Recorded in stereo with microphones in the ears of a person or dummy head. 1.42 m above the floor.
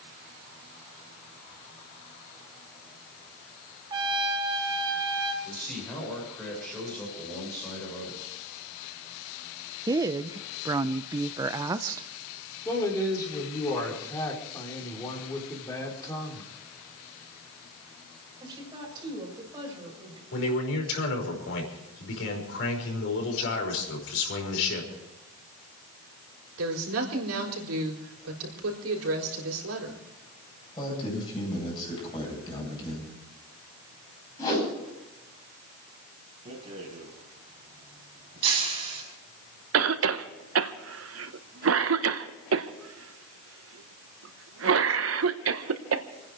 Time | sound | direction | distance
3.9 | a trumpet | 25° right (ahead or behind) | 2.5 m
5.4 | a man speaking | 10° left (ahead or behind) | 6.5 m
9.9 | a woman speaking | 20° right (ahead or behind) | 0.6 m
12.7 | a man speaking | 20° left (ahead or behind) | 4 m
18.4 | a woman speaking | 25° right (ahead or behind) | 7 m
20.3 | a man speaking | 75° left (ahead or behind) | 5 m
26.6 | a woman speaking | 90° right | 4 m
30.8 | a man speaking | 25° left (ahead or behind) | 9.5 m
34.4 | a whoosh | 25° left (ahead or behind) | 8.5 m
36.5 | a rattle | 30° right (ahead or behind) | 5.5 m
39.7 | a cough | 75° right (ahead or behind) | 1.1 m